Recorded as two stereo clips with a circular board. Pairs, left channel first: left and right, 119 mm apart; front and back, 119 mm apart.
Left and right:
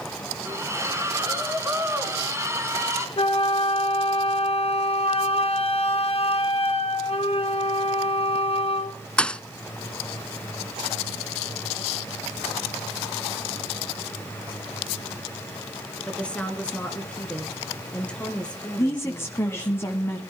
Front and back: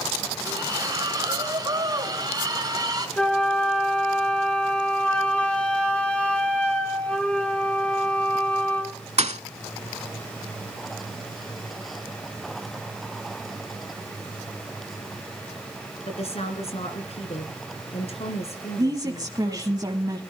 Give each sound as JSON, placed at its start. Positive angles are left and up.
{"t": 0.5, "sound": "a splash", "azimuth_deg": -145, "distance_m": 1.9}
{"t": 3.2, "sound": "a flute", "azimuth_deg": 80, "distance_m": 1.6}
{"t": 9.2, "sound": "a thud", "azimuth_deg": 170, "distance_m": 0.5}
{"t": 16.1, "sound": "a woman speaking", "azimuth_deg": 10, "distance_m": 2.0}
{"t": 18.8, "sound": "a woman speaking", "azimuth_deg": 145, "distance_m": 1.4}